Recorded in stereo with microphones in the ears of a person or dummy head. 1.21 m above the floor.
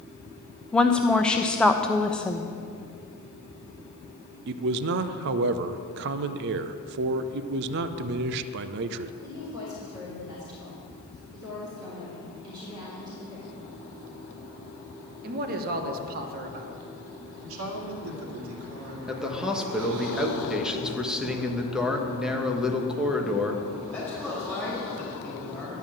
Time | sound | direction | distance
0.7 | a woman speaking | 10° left (ahead or behind) | 0.8 m
4.5 | a man speaking | 55° right (ahead or behind) | 0.5 m
9.2 | a woman speaking | 10° right (ahead or behind) | 4 m
15.2 | a man speaking | 50° right (ahead or behind) | 1.1 m
17.4 | a man speaking | 80° right | 2.5 m
19.1 | a man speaking | 5° right (ahead or behind) | 1.5 m
23.9 | a man speaking | 5° left (ahead or behind) | 4.5 m